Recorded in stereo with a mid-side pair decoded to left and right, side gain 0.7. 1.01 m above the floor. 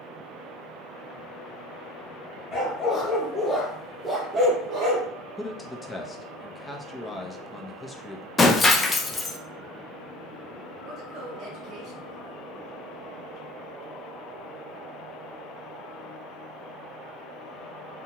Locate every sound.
2.5 s a dog barking: 30° left, 1.5 m; by 5.0 s 60° right, 1.1 m
5.4 s a man speaking: 10° left, 0.6 m
8.4 s breaking glass: 20° left, 0.5 m
10.8 s a woman speaking: 50° right, 1.4 m